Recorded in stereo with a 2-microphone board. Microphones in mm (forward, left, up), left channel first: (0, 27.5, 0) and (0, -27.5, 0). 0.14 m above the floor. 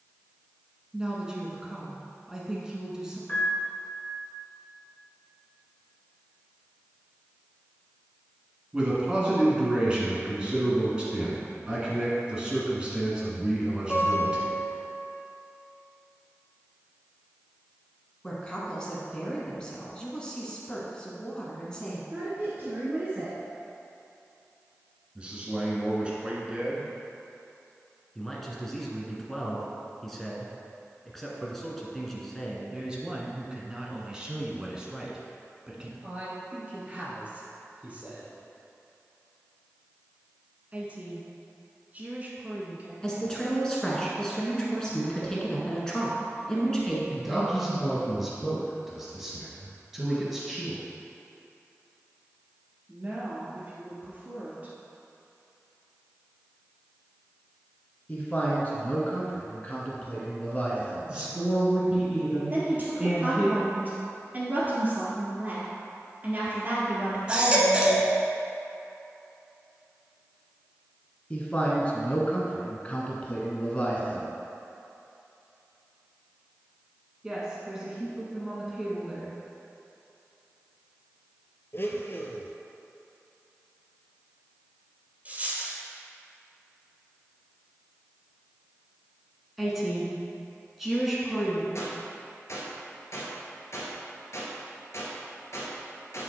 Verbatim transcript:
Now that you have come, I think you will do some... With a positive duration of considerable extent, I connect the circumstance of re-eligibility. Where couples have buried themselves, you will see spurts of water and say, "Not a bit, Terry. What is it?" Missus Langmore was quite dead. You might just as easily be twelve, he said. Except for the sorts of things you say. There is one who can not only show you what is right, but can... I think he has, he said. eighteen. Jewish Purim cake. As the trail was fresh, the strange horseman could take it up at a trot, in which case... He dodges about in his boat, does this man, till he gets chilled. Now, if you would prefer it. He finds no comfort in contemplating Leviathan. The score would be even. Then he took her popcorn he... ears and rubbed himself in the leg. And after that he rubbed all the ears. He finds no comfort in contemplating Leviathan. Yes, there's a heap of them on the table there. eighteen. Jewish Purim cake.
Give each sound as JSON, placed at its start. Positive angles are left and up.
{"t": 0.9, "sound": "a woman speaking", "side_deg": -10, "distance_m": 1.4}
{"t": 3.3, "sound": "a piano", "side_deg": 20, "distance_m": 1.8}
{"t": 8.7, "sound": "a man speaking", "side_deg": -20, "distance_m": 1.8}
{"t": 13.9, "sound": "a guitar", "side_deg": 35, "distance_m": 1.6}
{"t": 18.2, "sound": "a woman speaking", "side_deg": 15, "distance_m": 1.4}
{"t": 22.1, "sound": "a woman speaking", "side_deg": -40, "distance_m": 1.6}
{"t": 25.1, "sound": "a man speaking", "side_deg": -20, "distance_m": 1.5}
{"t": 28.1, "sound": "a man speaking", "side_deg": 5, "distance_m": 1.3}
{"t": 32.7, "sound": "a man speaking", "side_deg": -15, "distance_m": 1.1}
{"t": 36.0, "sound": "a man speaking", "side_deg": -25, "distance_m": 2.0}
{"t": 40.7, "sound": "a woman speaking", "side_deg": -30, "distance_m": 1.4}
{"t": 43.0, "sound": "a woman speaking", "side_deg": 10, "distance_m": 1.7}
{"t": 47.1, "sound": "a man speaking", "side_deg": 0, "distance_m": 2.5}
{"t": 52.9, "sound": "a woman speaking", "side_deg": -25, "distance_m": 1.4}
{"t": 58.1, "sound": "a man speaking", "side_deg": 30, "distance_m": 1.7}
{"t": 61.1, "sound": "a woman speaking", "side_deg": -20, "distance_m": 2.0}
{"t": 62.5, "sound": "a woman speaking", "side_deg": -30, "distance_m": 1.5}
{"t": 67.3, "sound": "a baby crying", "side_deg": -20, "distance_m": 0.8}
{"t": 71.3, "sound": "a man speaking", "side_deg": 25, "distance_m": 1.1}
{"t": 77.2, "sound": "a woman speaking", "side_deg": -10, "distance_m": 1.5}
{"t": 81.7, "sound": "a blender", "side_deg": 45, "distance_m": 0.7}
{"t": 85.2, "sound": "a dropped coin", "side_deg": -25, "distance_m": 1.5}
{"t": 89.6, "sound": "a woman speaking", "side_deg": -5, "distance_m": 1.6}
{"t": 91.8, "sound": "a gunshot", "side_deg": 60, "distance_m": 1.6}